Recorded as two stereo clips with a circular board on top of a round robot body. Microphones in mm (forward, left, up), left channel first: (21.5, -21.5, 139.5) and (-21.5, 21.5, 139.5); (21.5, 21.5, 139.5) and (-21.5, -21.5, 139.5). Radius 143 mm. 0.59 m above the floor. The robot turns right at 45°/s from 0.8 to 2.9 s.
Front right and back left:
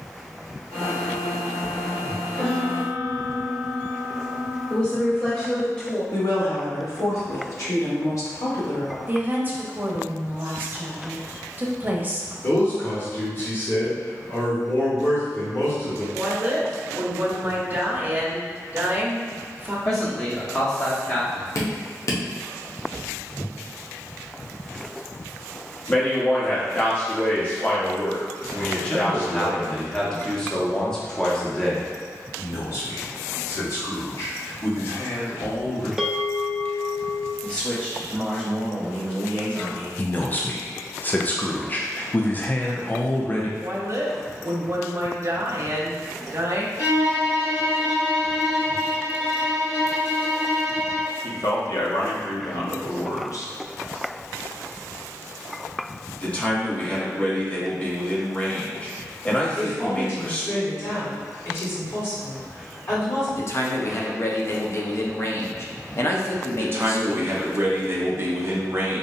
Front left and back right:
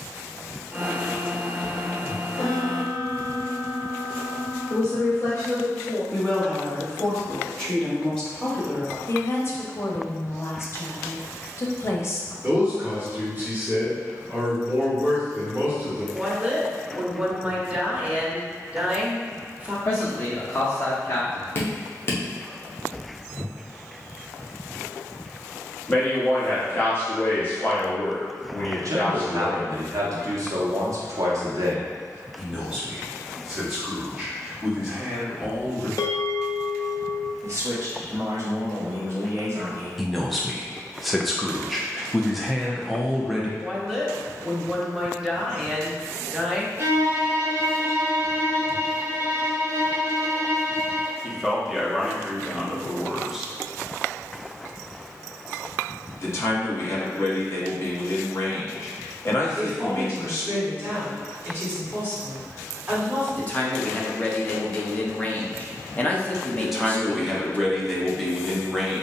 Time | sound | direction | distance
2.4 | a piano | 20° left | 1.0 m
4.7 | a woman speaking | 20° left | 1.4 m
6.1 | a woman speaking | 35° right | 1.8 m
9.1 | a woman speaking | 80° left | 1.0 m
12.4 | a man speaking | 75° right | 1.6 m
16.1 | a woman speaking | 170° left | 1.2 m
19.9 | a man speaking | 5° right | 1.2 m
21.6 | dripping | 10° right | 0.8 m
25.9 | a man speaking | 5° left | 1.2 m
28.8 | a man speaking | 125° right | 1.2 m
32.4 | a man speaking | 50° right | 1.6 m
36.0 | a bell | 55° left | 0.8 m
37.4 | a man speaking | 115° right | 1.5 m
40.0 | a man speaking | 45° right | 0.6 m
43.6 | a woman speaking | 145° left | 0.9 m
46.8 | a violin | 85° right | 0.9 m
51.2 | a man speaking | 50° right | 1.1 m
56.2 | a man speaking | 20° left | 1.4 m
59.5 | a woman speaking | 65° right | 1.8 m
63.4 | a man speaking | 15° right | 0.9 m
66.6 | a man speaking | 135° left | 1.1 m